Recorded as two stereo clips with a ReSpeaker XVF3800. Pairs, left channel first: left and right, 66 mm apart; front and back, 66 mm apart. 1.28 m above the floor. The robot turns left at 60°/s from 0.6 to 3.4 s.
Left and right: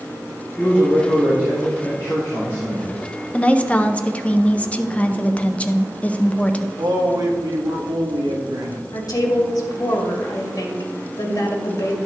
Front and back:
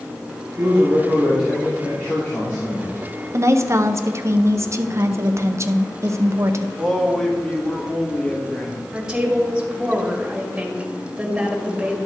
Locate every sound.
0.6 s a man speaking: 150° left, 3 m; by 3.0 s 5° left, 3 m
3.3 s a woman speaking: 155° left, 0.7 m
6.8 s a man speaking: 80° right, 1.8 m
8.9 s a woman speaking: 100° left, 1.9 m